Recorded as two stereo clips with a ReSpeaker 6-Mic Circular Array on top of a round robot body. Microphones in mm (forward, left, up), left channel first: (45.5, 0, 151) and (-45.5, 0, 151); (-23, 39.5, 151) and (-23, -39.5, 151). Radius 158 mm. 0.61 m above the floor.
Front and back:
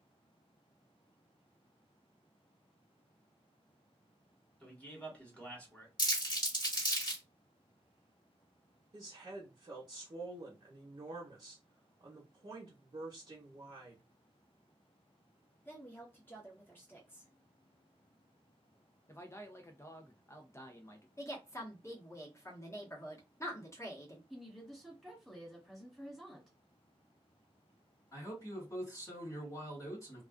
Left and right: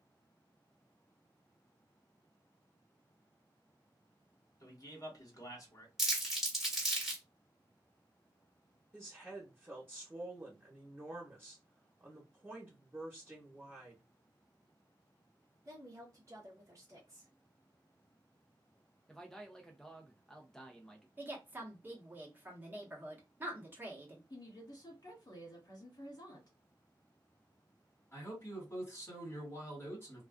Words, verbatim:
So he gave up his glassware. His head felt swollen and enormous, on the point of bursting wide. Then we helped each other with our sticks. If I die like a dog, I'll die in my... They get some bigwig from the neighborhood, not in the trade. He needed the soap dreadfully as a present for his aunt. I hope you have both sown your wild oats and have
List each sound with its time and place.
4.6 s a man speaking: 70° left, 1.5 m
6.0 s crumpling: 5° right, 1.6 m
8.9 s a woman speaking: 155° right, 0.9 m
15.7 s a woman speaking: 60° right, 0.9 m
19.1 s a man speaking: 10° left, 0.7 m
21.2 s a woman speaking: 40° right, 1.3 m
24.3 s a woman speaking: 95° left, 1.6 m
28.1 s a man speaking: 40° left, 1.6 m